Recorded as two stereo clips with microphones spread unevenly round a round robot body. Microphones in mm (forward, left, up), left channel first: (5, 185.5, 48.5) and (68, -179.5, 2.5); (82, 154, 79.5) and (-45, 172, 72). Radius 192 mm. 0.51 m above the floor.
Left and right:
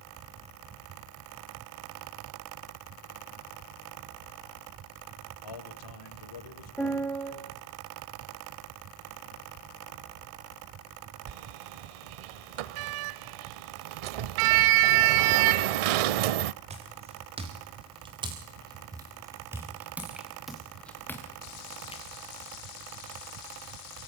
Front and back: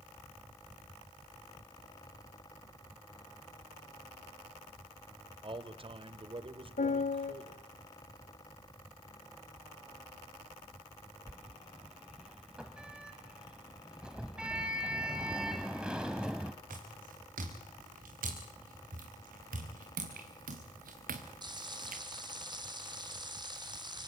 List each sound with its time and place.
5.4 s a man speaking: 130° left, 2.5 m
6.8 s a piano: 15° left, 3 m
11.3 s a sliding door: 100° right, 0.6 m
16.7 s footsteps: 155° right, 6 m; by 22.0 s 175° left, 2.5 m
21.4 s frying: 115° left, 5.5 m